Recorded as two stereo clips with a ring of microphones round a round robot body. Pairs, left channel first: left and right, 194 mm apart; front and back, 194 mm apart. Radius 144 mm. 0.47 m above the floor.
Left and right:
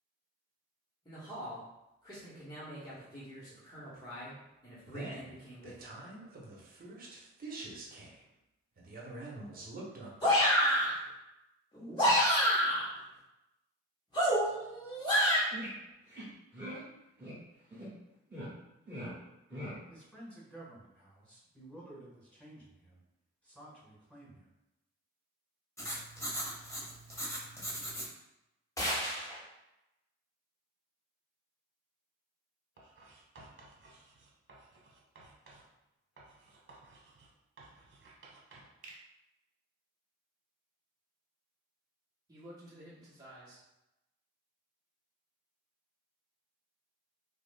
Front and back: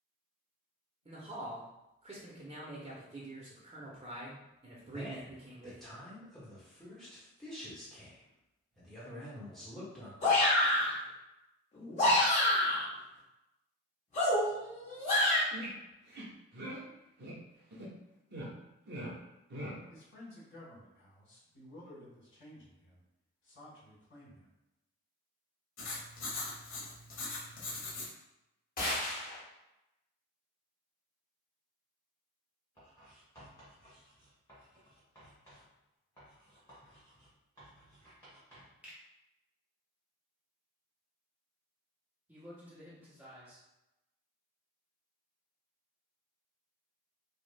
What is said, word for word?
In the hall, Crispin could now make out the figures of Colonel Pride and of three men who came. The time of the first fishes came, and the other animals looked on. His friends at Government House, bewildered at this change in him, sought to reclaim him. He looked into the hypnotist's eyes.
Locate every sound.
1.1 s a man speaking: 145° left, 0.9 m
4.8 s a man speaking: 90° right, 1.0 m
10.2 s a shout: 30° left, 1.1 m
15.5 s a squeak: 170° right, 0.8 m
19.9 s a man speaking: 5° left, 1.7 m
25.8 s writing: 15° left, 0.8 m
28.8 s a gunshot: 20° left, 1.2 m
32.8 s writing: 75° right, 1.0 m
38.8 s a finger snap: 100° right, 0.8 m
42.3 s a man speaking: 115° right, 1.0 m